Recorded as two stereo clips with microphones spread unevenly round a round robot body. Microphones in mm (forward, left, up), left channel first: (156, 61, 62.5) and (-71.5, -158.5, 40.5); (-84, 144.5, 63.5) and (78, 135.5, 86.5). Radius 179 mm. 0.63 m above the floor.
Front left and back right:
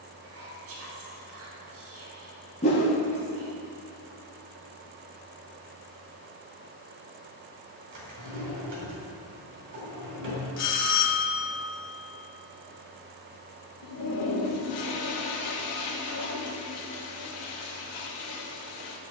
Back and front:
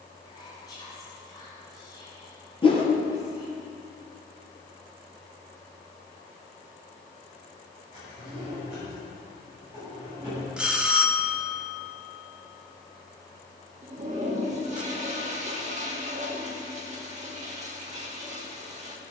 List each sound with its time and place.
0.2 s whispering: 135° right, 1.3 m
2.6 s a whoosh: 115° left, 3 m
7.9 s a drawer: 110° right, 4 m
10.6 s a bell: 85° left, 1.3 m
13.8 s a toilet flushing: 45° left, 1.9 m